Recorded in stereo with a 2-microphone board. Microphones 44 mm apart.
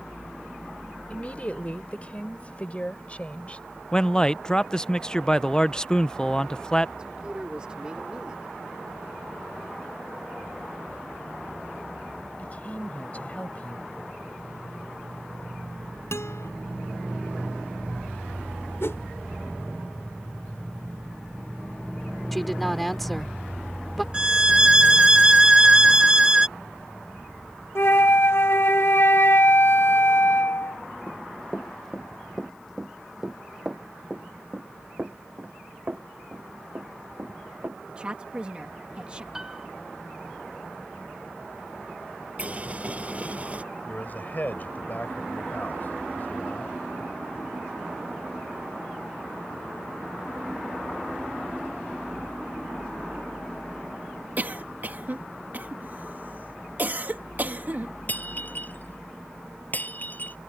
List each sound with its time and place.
1.1 s a woman speaking: 30° left (ahead or behind); by 3.6 s 25° left (ahead or behind)
3.9 s a man speaking: 20° left (ahead or behind)
7.0 s a man speaking: 25° right (ahead or behind)
12.4 s a woman speaking: 35° left (ahead or behind)
16.1 s a guitar: 75° left (ahead or behind)
18.8 s a whoosh: 65° left (ahead or behind)
22.3 s a woman speaking: 5° left (ahead or behind)
24.1 s a violin: 20° right (ahead or behind)
27.8 s a flute: 65° left (ahead or behind)
31.1 s running footsteps: 25° left (ahead or behind); by 37.8 s 40° right (ahead or behind)
37.9 s a woman speaking: 25° right (ahead or behind)
39.3 s a piano: 15° right (ahead or behind)
42.4 s boiling: 30° right (ahead or behind)
43.9 s a man speaking: 40° left (ahead or behind)
54.4 s a cough: 45° right (ahead or behind)
58.1 s breaking glass: 40° left (ahead or behind)